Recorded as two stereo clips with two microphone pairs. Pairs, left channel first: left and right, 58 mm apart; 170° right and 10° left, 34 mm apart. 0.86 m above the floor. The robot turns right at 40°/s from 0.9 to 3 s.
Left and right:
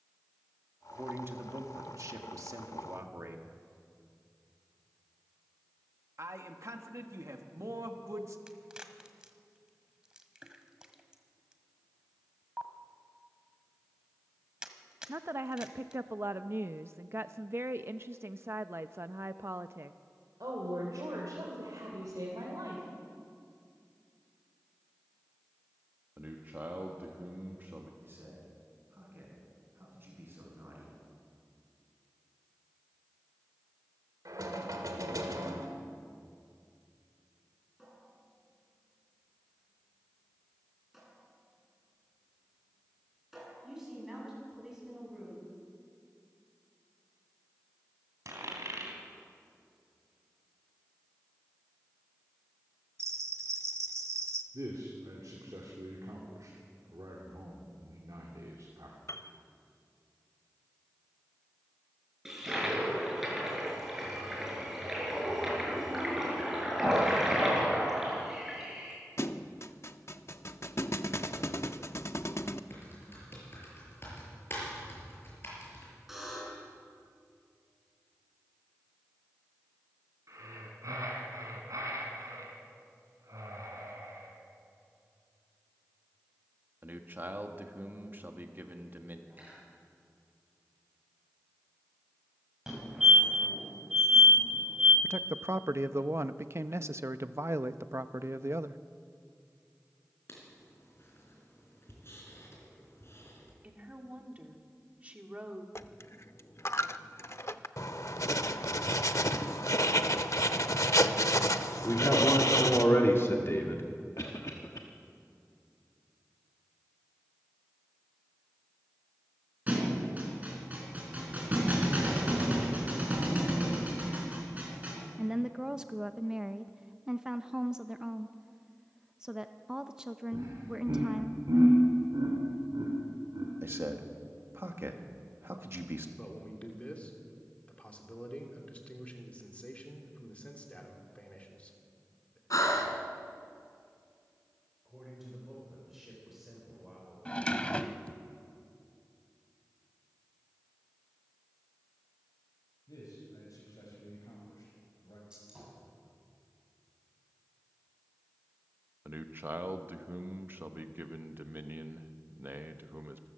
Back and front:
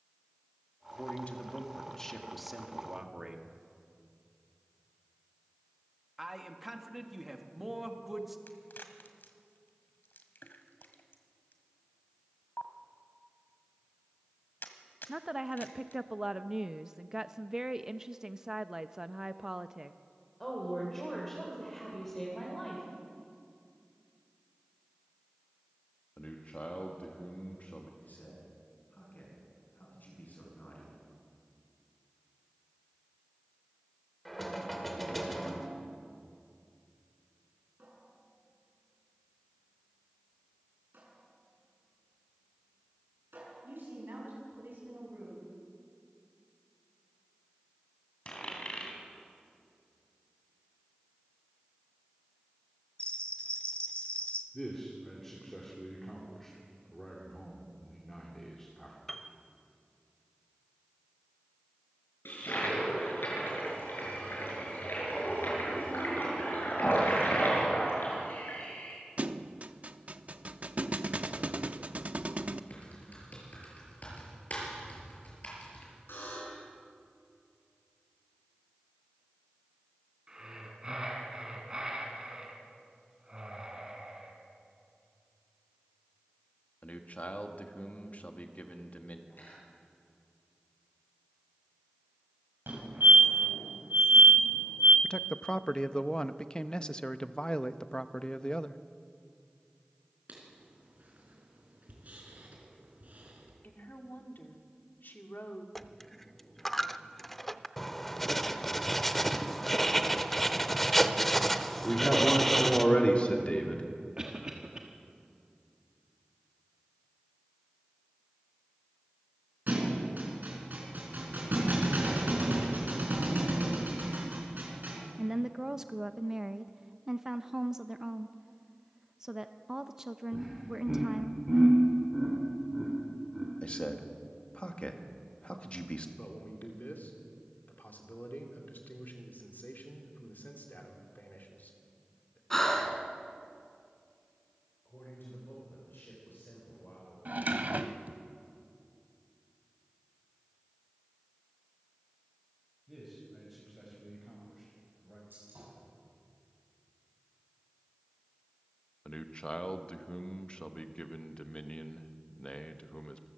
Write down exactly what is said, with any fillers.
According to the booklet, the ship was simple to operate. I am confident you have more woods. Not that I haven't picked up a lot of news and got some very interesting sidelights on high politics. Oh, Lord George, that was the happiest day of my life. A new child to whom shall be said, Puckett, how could you be so naughty? You seem now to the policeman O'Roon. This Ben successfully accomplished, arriving home only nine days afterward. A new child to whom shall be given dominion. To protect the property of the one, it became necessary to violate the property of the other. In her wonder, she rose. We have one at home already, said David. And then the girls grew up and married and found homes of their own, so that all the children were in time. I said, Puckett, how could you be so... But when we do this, the possibility of distinguishing the sensation from the sense datum vanishes. According to the booklet, the ship was simple to operate. This Ben successfully accomplished. Right. A new child to whom shall be given dominion, nay, to whom is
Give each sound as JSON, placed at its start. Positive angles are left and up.
{"t": 0.9, "sound": "a man speaking", "azimuth_deg": -145, "distance_m": 1.9}
{"t": 6.2, "sound": "a man speaking", "azimuth_deg": -75, "distance_m": 1.7}
{"t": 8.5, "sound": "a crack", "azimuth_deg": -165, "distance_m": 1.5}
{"t": 15.1, "sound": "a woman speaking", "azimuth_deg": -65, "distance_m": 0.5}
{"t": 20.4, "sound": "a woman speaking", "azimuth_deg": -90, "distance_m": 3.0}
{"t": 26.2, "sound": "a man speaking", "azimuth_deg": -135, "distance_m": 1.5}
{"t": 28.0, "sound": "a man speaking", "azimuth_deg": -140, "distance_m": 7.5}
{"t": 34.2, "sound": "knocking", "azimuth_deg": -85, "distance_m": 2.0}
{"t": 37.8, "sound": "a cupboard door", "azimuth_deg": -5, "distance_m": 8.5}
{"t": 43.6, "sound": "a woman speaking", "azimuth_deg": -10, "distance_m": 8.0}
{"t": 48.2, "sound": "a dropped coin", "azimuth_deg": -120, "distance_m": 3.5}
{"t": 53.0, "sound": "a bell", "azimuth_deg": -120, "distance_m": 1.2}
{"t": 54.5, "sound": "a man speaking", "azimuth_deg": -95, "distance_m": 2.5}
{"t": 59.1, "sound": "a piano", "azimuth_deg": 105, "distance_m": 1.2}
{"t": 62.2, "sound": "a toilet flushing", "azimuth_deg": -170, "distance_m": 6.5}
{"t": 69.2, "sound": "a thud", "azimuth_deg": 50, "distance_m": 0.7}
{"t": 72.7, "sound": "typing on a keyboard", "azimuth_deg": 140, "distance_m": 7.0}
{"t": 76.1, "sound": "a buzzer", "azimuth_deg": -175, "distance_m": 6.0}
{"t": 80.3, "sound": "breathing", "azimuth_deg": -60, "distance_m": 4.0}
{"t": 86.8, "sound": "a man speaking", "azimuth_deg": -135, "distance_m": 1.6}
{"t": 89.3, "sound": "cutlery clinking", "azimuth_deg": -150, "distance_m": 9.0}
{"t": 92.7, "sound": "a fire alarm", "azimuth_deg": -10, "distance_m": 8.0}
{"t": 95.0, "sound": "a man speaking", "azimuth_deg": -110, "distance_m": 0.7}
{"t": 100.3, "sound": "writing", "azimuth_deg": 45, "distance_m": 4.5}
{"t": 103.6, "sound": "a woman speaking", "azimuth_deg": -155, "distance_m": 1.9}
{"t": 105.8, "sound": "a dropped coin", "azimuth_deg": 105, "distance_m": 0.6}
{"t": 107.8, "sound": "writing", "azimuth_deg": 105, "distance_m": 0.8}
{"t": 111.8, "sound": "a man speaking", "azimuth_deg": 130, "distance_m": 2.5}
{"t": 114.2, "sound": "a cough", "azimuth_deg": 70, "distance_m": 1.3}
{"t": 119.7, "sound": "a thud", "azimuth_deg": -25, "distance_m": 5.0}
{"t": 125.2, "sound": "a woman speaking", "azimuth_deg": -40, "distance_m": 0.6}
{"t": 130.3, "sound": "laughter", "azimuth_deg": -70, "distance_m": 2.5}
{"t": 133.6, "sound": "a man speaking", "azimuth_deg": -125, "distance_m": 1.6}
{"t": 136.2, "sound": "a man speaking", "azimuth_deg": 160, "distance_m": 2.5}
{"t": 142.5, "sound": "breathing", "azimuth_deg": 110, "distance_m": 2.0}
{"t": 144.8, "sound": "a man speaking", "azimuth_deg": -175, "distance_m": 4.5}
{"t": 147.2, "sound": "a drawer", "azimuth_deg": 25, "distance_m": 1.1}
{"t": 152.9, "sound": "a man speaking", "azimuth_deg": 95, "distance_m": 4.5}
{"t": 155.3, "sound": "a gunshot", "azimuth_deg": -15, "distance_m": 7.5}
{"t": 159.1, "sound": "a man speaking", "azimuth_deg": -125, "distance_m": 1.0}